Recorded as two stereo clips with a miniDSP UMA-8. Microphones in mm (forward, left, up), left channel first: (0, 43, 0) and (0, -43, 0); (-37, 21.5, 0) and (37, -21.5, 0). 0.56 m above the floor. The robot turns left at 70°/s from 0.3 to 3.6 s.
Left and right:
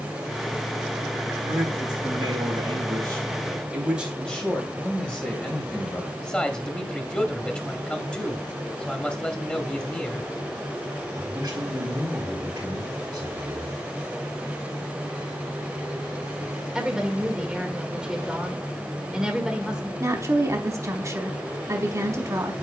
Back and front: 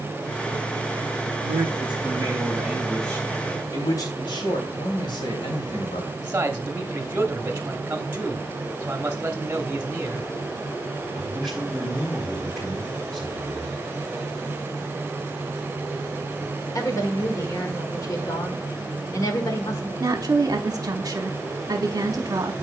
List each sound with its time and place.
1.4 s a man speaking: 15° right, 3 m; by 4.0 s 170° right, 3 m
4.2 s a man speaking: 165° left, 3 m
6.2 s a man speaking: 25° left, 0.8 m
11.2 s a man speaking: 130° right, 3 m
16.8 s a woman speaking: 170° right, 1.5 m
20.0 s a woman speaking: 50° right, 0.9 m